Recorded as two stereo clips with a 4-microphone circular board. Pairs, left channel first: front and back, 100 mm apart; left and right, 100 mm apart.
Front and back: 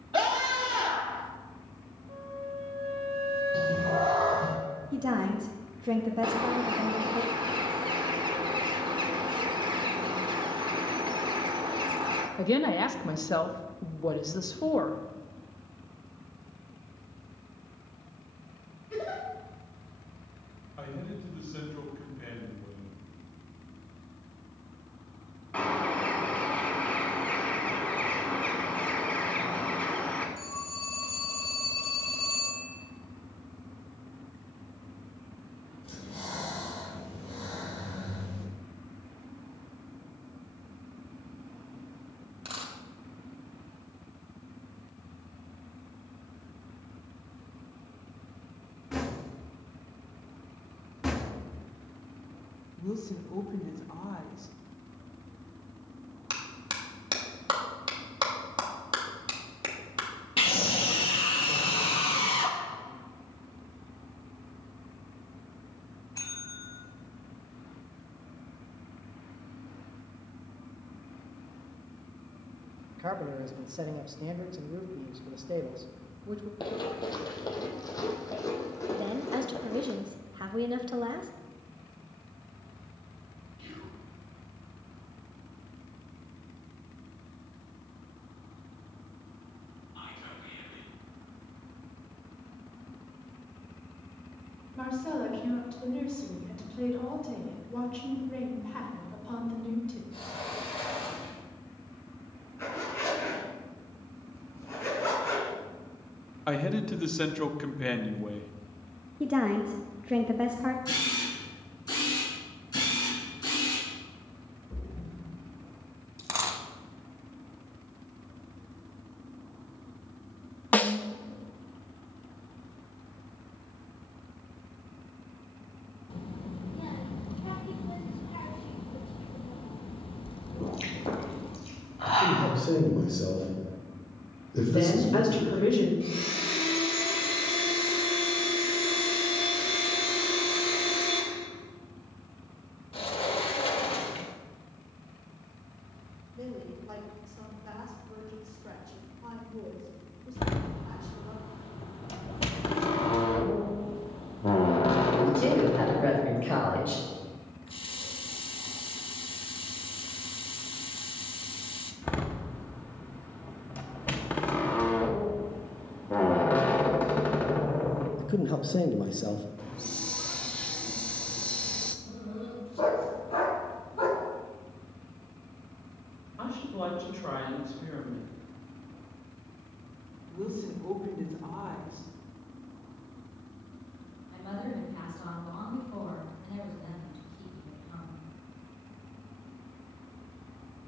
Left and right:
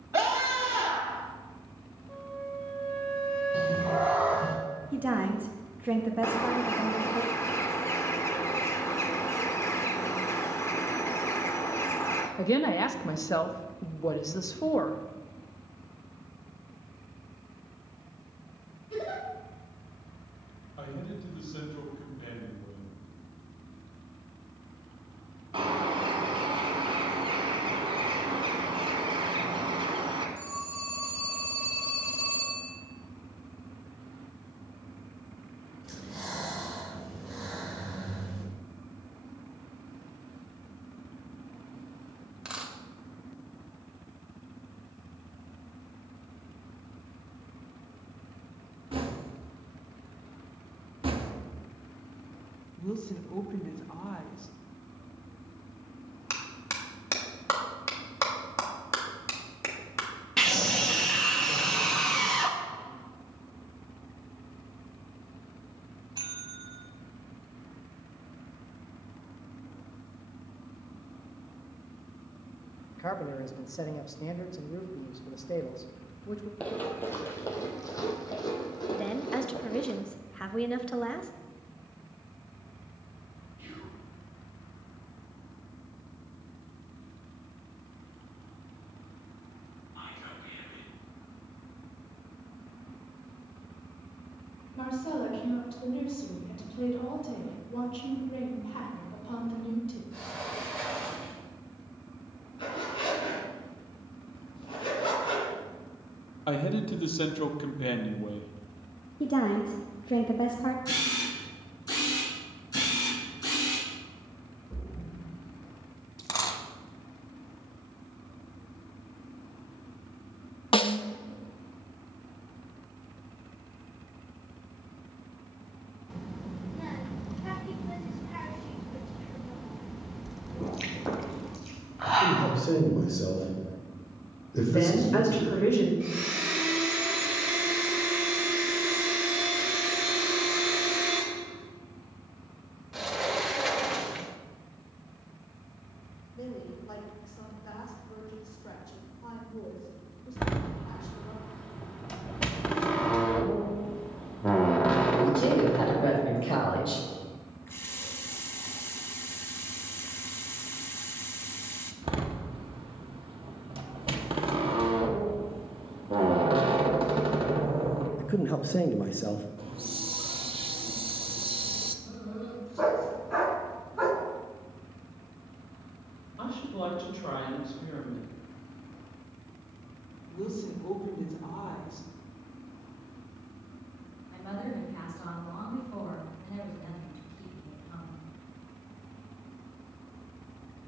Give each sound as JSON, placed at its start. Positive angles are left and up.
{"t": 0.1, "sound": "a scream", "azimuth_deg": -150, "distance_m": 2.0}
{"t": 2.1, "sound": "a flute", "azimuth_deg": 170, "distance_m": 1.0}
{"t": 3.5, "sound": "a cat meowing", "azimuth_deg": -160, "distance_m": 1.7}
{"t": 4.9, "sound": "a woman speaking", "azimuth_deg": -155, "distance_m": 1.4}
{"t": 6.2, "sound": "a bird", "azimuth_deg": 150, "distance_m": 0.8}
{"t": 12.4, "sound": "a woman speaking", "azimuth_deg": 45, "distance_m": 0.7}
{"t": 18.9, "sound": "a giggle", "azimuth_deg": 75, "distance_m": 4.0}
{"t": 20.8, "sound": "a man speaking", "azimuth_deg": 70, "distance_m": 3.5}
{"t": 25.5, "sound": "a bird", "azimuth_deg": -75, "distance_m": 1.8}
{"t": 30.4, "sound": "a phone ringing", "azimuth_deg": 10, "distance_m": 4.5}
{"t": 35.8, "sound": "breathing", "azimuth_deg": 0, "distance_m": 5.0}
{"t": 42.5, "sound": "a dropped coin", "azimuth_deg": -170, "distance_m": 1.6}
{"t": 48.9, "sound": "knocking", "azimuth_deg": -95, "distance_m": 1.0}
{"t": 52.8, "sound": "a woman speaking", "azimuth_deg": 20, "distance_m": 1.1}
{"t": 56.3, "sound": "a clap", "azimuth_deg": 150, "distance_m": 1.4}
{"t": 60.4, "sound": "a scream", "azimuth_deg": 5, "distance_m": 0.9}
{"t": 66.2, "sound": "a bell", "azimuth_deg": -50, "distance_m": 1.7}
{"t": 72.9, "sound": "a man speaking", "azimuth_deg": 140, "distance_m": 0.8}
{"t": 76.6, "sound": "running footsteps", "azimuth_deg": 20, "distance_m": 1.5}
{"t": 78.9, "sound": "a woman speaking", "azimuth_deg": 170, "distance_m": 0.8}
{"t": 83.6, "sound": "whispering", "azimuth_deg": -155, "distance_m": 1.4}
{"t": 90.0, "sound": "whispering", "azimuth_deg": 35, "distance_m": 5.5}
{"t": 94.8, "sound": "a woman speaking", "azimuth_deg": 80, "distance_m": 3.0}
{"t": 100.1, "sound": "a sliding door", "azimuth_deg": 10, "distance_m": 4.0}
{"t": 102.6, "sound": "a zipper", "azimuth_deg": 65, "distance_m": 3.5}
{"t": 106.5, "sound": "a man speaking", "azimuth_deg": 85, "distance_m": 0.9}
{"t": 109.2, "sound": "a woman speaking", "azimuth_deg": 105, "distance_m": 0.8}
{"t": 110.8, "sound": "a camera shutter", "azimuth_deg": 45, "distance_m": 6.0}
{"t": 114.7, "sound": "a splash", "azimuth_deg": 25, "distance_m": 1.5}
{"t": 116.2, "sound": "a dropped coin", "azimuth_deg": 130, "distance_m": 1.2}
{"t": 120.7, "sound": "a snare drum", "azimuth_deg": 75, "distance_m": 0.5}
{"t": 126.1, "sound": "a child speaking", "azimuth_deg": 0, "distance_m": 0.7}
{"t": 130.6, "sound": "a pop", "azimuth_deg": 0, "distance_m": 5.0}
{"t": 132.1, "sound": "a man speaking", "azimuth_deg": 40, "distance_m": 3.0}
{"t": 134.7, "sound": "a woman speaking", "azimuth_deg": 25, "distance_m": 3.5}
{"t": 136.0, "sound": "a blender", "azimuth_deg": -5, "distance_m": 3.5}
{"t": 142.9, "sound": "a sliding door", "azimuth_deg": -5, "distance_m": 1.0}
{"t": 146.3, "sound": "a woman speaking", "azimuth_deg": 135, "distance_m": 2.5}
{"t": 150.4, "sound": "a door slam", "azimuth_deg": 15, "distance_m": 1.3}
{"t": 155.2, "sound": "a woman speaking", "azimuth_deg": 75, "distance_m": 4.0}
{"t": 157.7, "sound": "a running tap", "azimuth_deg": 25, "distance_m": 0.7}
{"t": 162.0, "sound": "a door slam", "azimuth_deg": -70, "distance_m": 1.1}
{"t": 168.2, "sound": "a man speaking", "azimuth_deg": 25, "distance_m": 0.8}
{"t": 169.6, "sound": "a hiss", "azimuth_deg": -75, "distance_m": 0.6}
{"t": 172.1, "sound": "a dog barking", "azimuth_deg": 0, "distance_m": 3.5}
{"t": 176.4, "sound": "a woman speaking", "azimuth_deg": 60, "distance_m": 3.5}
{"t": 180.3, "sound": "a woman speaking", "azimuth_deg": 105, "distance_m": 2.5}
{"t": 184.3, "sound": "a woman speaking", "azimuth_deg": 35, "distance_m": 5.5}